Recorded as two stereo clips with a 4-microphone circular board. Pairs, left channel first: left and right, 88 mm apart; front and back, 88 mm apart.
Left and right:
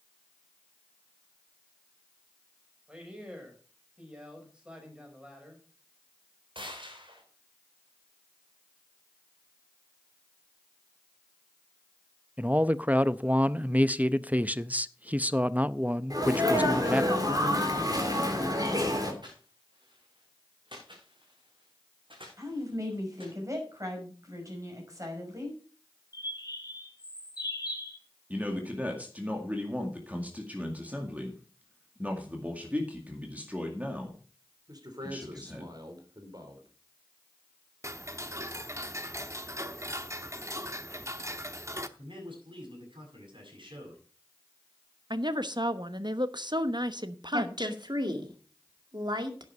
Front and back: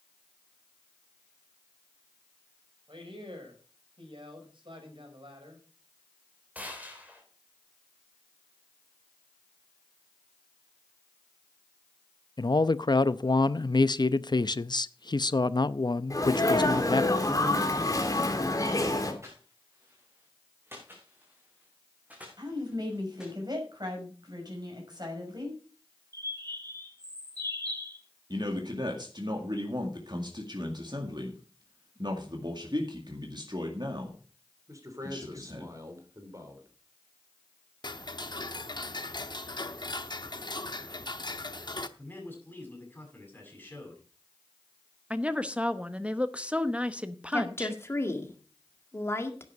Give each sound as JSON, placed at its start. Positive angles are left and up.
{"t": 2.9, "sound": "a man speaking", "azimuth_deg": -170, "distance_m": 5.5}
{"t": 6.5, "sound": "a gunshot", "azimuth_deg": -110, "distance_m": 3.0}
{"t": 12.4, "sound": "a man speaking", "azimuth_deg": -20, "distance_m": 0.5}
{"t": 16.1, "sound": "a sneeze", "azimuth_deg": -45, "distance_m": 3.0}
{"t": 19.2, "sound": "footsteps", "azimuth_deg": -125, "distance_m": 5.5}
{"t": 22.4, "sound": "a woman speaking", "azimuth_deg": -140, "distance_m": 5.5}
{"t": 26.1, "sound": "a bird", "azimuth_deg": 135, "distance_m": 3.0}
{"t": 28.3, "sound": "a man speaking", "azimuth_deg": -160, "distance_m": 2.0}
{"t": 34.7, "sound": "a man speaking", "azimuth_deg": -130, "distance_m": 3.0}
{"t": 37.8, "sound": "ticking", "azimuth_deg": -35, "distance_m": 0.9}
{"t": 42.0, "sound": "a man speaking", "azimuth_deg": -70, "distance_m": 7.5}
{"t": 45.1, "sound": "a woman speaking", "azimuth_deg": -105, "distance_m": 0.9}
{"t": 47.3, "sound": "a woman speaking", "azimuth_deg": -60, "distance_m": 2.0}